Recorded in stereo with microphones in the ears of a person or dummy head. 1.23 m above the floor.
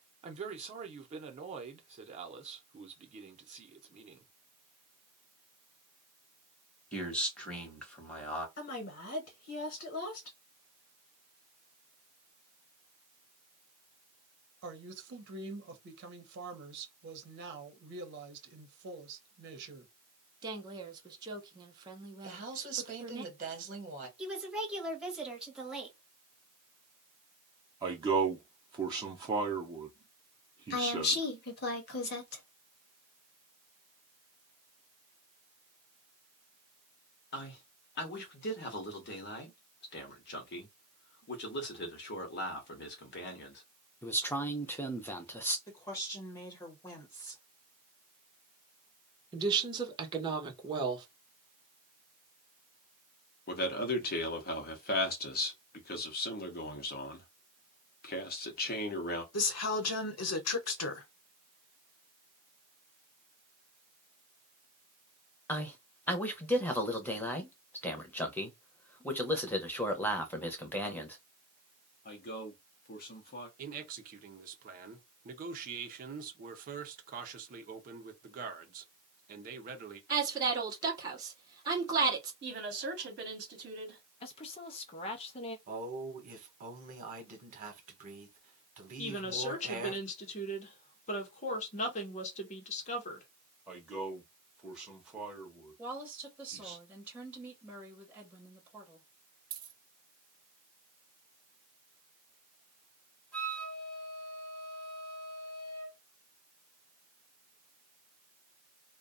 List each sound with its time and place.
0.2 s a man speaking: 35° right (ahead or behind), 0.7 m
6.9 s a man speaking: 5° left (ahead or behind), 1.3 m
8.6 s a woman speaking: 65° left (ahead or behind), 1.0 m
14.6 s a woman speaking: 60° right (ahead or behind), 1.0 m
20.4 s a woman speaking: 25° right (ahead or behind), 0.8 m
22.2 s a woman speaking: 45° right (ahead or behind), 1.4 m
24.2 s a woman speaking: 5° right (ahead or behind), 1.2 m
27.8 s a man speaking: 20° right (ahead or behind), 0.6 m
30.7 s a woman speaking: 55° left (ahead or behind), 1.0 m
37.3 s a man speaking: 50° left (ahead or behind), 0.9 m
44.0 s a man speaking: 10° left (ahead or behind), 0.5 m
45.7 s a woman speaking: 15° left (ahead or behind), 1.3 m
49.3 s a woman speaking: 25° right (ahead or behind), 1.0 m
53.5 s a man speaking: 50° left (ahead or behind), 0.8 m
59.3 s a woman speaking: 75° left (ahead or behind), 1.0 m
65.5 s a man speaking: 10° left (ahead or behind), 0.7 m
72.0 s a man speaking: 45° left (ahead or behind), 0.7 m
73.6 s a man speaking: 50° right (ahead or behind), 0.7 m
80.1 s a woman speaking: 20° right (ahead or behind), 1.0 m
82.4 s a woman speaking: 50° right (ahead or behind), 0.9 m
84.2 s a woman speaking: 30° left (ahead or behind), 0.5 m
85.7 s a man speaking: 40° right (ahead or behind), 0.9 m
89.0 s a woman speaking: 35° left (ahead or behind), 0.9 m
93.7 s a man speaking: 5° right (ahead or behind), 0.7 m
95.8 s a woman speaking: 10° right (ahead or behind), 1.2 m
99.5 s a dropped coin: 25° right (ahead or behind), 0.7 m
103.3 s a flute: 5° left (ahead or behind), 0.7 m